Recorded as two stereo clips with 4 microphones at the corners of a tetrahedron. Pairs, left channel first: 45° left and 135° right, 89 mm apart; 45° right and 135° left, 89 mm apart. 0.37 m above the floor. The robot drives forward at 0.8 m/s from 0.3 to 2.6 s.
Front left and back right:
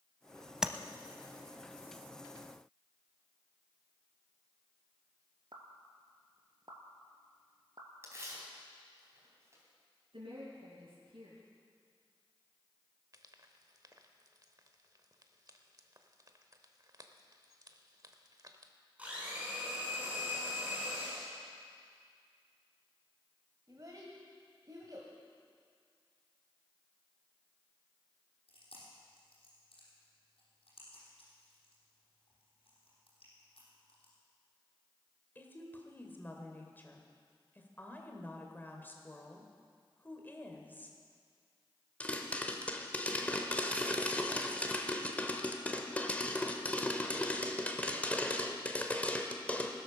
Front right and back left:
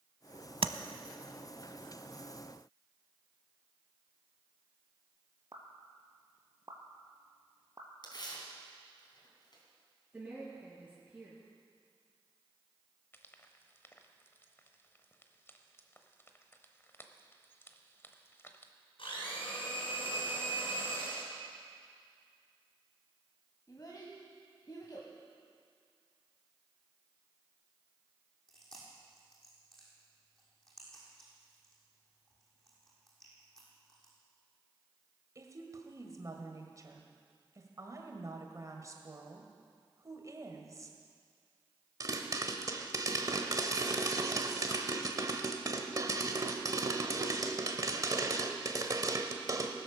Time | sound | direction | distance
0.6 | tapping | 140° left | 0.6 m
5.5 | a pop | 175° right | 1.1 m
8.0 | tearing paper | 80° right | 3 m
10.1 | a woman speaking | 150° right | 5 m
13.1 | frying | 100° right | 1.0 m
19.0 | a blender | 60° right | 4.5 m
23.7 | a child speaking | 90° right | 1.7 m
28.5 | chewing | 35° left | 5 m
35.4 | a woman speaking | 105° left | 1.8 m
42.0 | a pop | 115° left | 1.0 m